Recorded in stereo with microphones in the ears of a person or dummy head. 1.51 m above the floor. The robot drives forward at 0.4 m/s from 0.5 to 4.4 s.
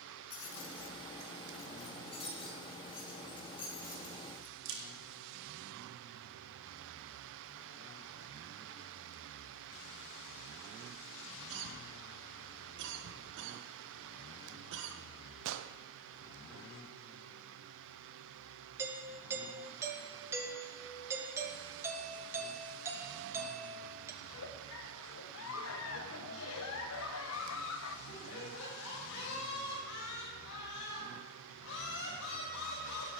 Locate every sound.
0.3 s keys jangling: 50° left (ahead or behind), 1.3 m; by 4.5 s 25° left (ahead or behind), 2.5 m
4.7 s a camera shutter: 65° right (ahead or behind), 2.5 m
11.5 s a cough: 60° right (ahead or behind), 1.2 m
15.4 s an explosion: 75° right (ahead or behind), 0.6 m
18.8 s a doorbell: 15° right (ahead or behind), 1.3 m
24.2 s a giggle: 75° left (ahead or behind), 1.2 m
28.1 s laughter: 70° left (ahead or behind), 6 m